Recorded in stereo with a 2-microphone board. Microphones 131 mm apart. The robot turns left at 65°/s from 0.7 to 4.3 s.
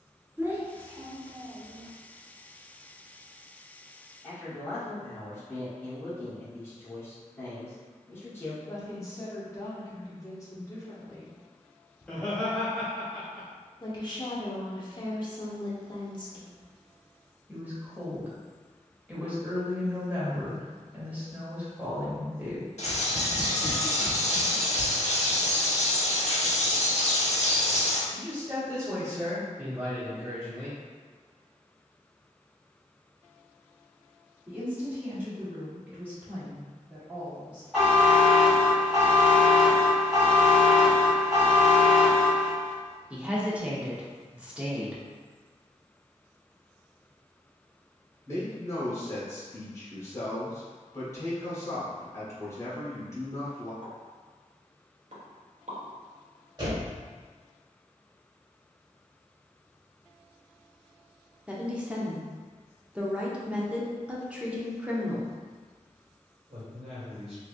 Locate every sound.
0.4 s a child speaking: 20° right, 0.9 m; by 1.9 s 100° right, 0.9 m
4.2 s a man speaking: 20° left (ahead or behind), 1.4 m
8.7 s a woman speaking: 25° left (ahead or behind), 0.9 m
12.0 s laughter: 10° left (ahead or behind), 1.3 m
13.8 s a woman speaking: 35° left (ahead or behind), 0.9 m
17.5 s a woman speaking: 15° right (ahead or behind), 1.5 m
22.8 s a bird: 55° left (ahead or behind), 0.7 m
28.1 s a man speaking: 25° right (ahead or behind), 1.3 m
34.5 s a woman speaking: 10° right (ahead or behind), 1.2 m
37.7 s a buzzer: centre (ahead or behind), 2.0 m
43.1 s a woman speaking: 10° right (ahead or behind), 0.8 m
48.3 s a man speaking: 25° left (ahead or behind), 1.4 m
53.8 s a pop: 65° right (ahead or behind), 1.2 m
56.6 s a door slam: 30° right (ahead or behind), 1.5 m
61.5 s a woman speaking: 10° right (ahead or behind), 0.7 m
66.5 s a man speaking: 45° right (ahead or behind), 1.5 m